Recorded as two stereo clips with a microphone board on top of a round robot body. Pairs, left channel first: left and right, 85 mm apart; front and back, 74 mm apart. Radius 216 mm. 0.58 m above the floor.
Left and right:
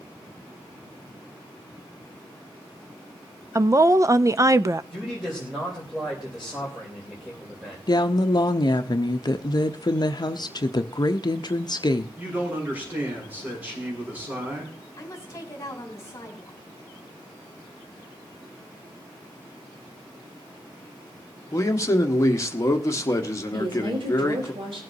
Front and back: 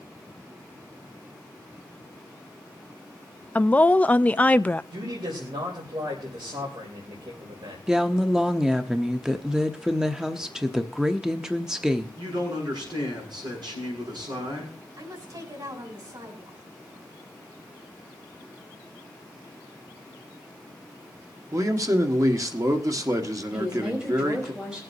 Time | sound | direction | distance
3.5 | a woman speaking | 60° right | 0.7 m
4.9 | a man speaking | 170° right | 3.5 m
7.9 | a woman speaking | 100° left | 0.9 m
12.2 | a man speaking | 160° right | 6 m
15.0 | a woman speaking | 145° left | 3 m
21.5 | a man speaking | 140° left | 1.5 m
23.5 | a woman speaking | 100° right | 5.5 m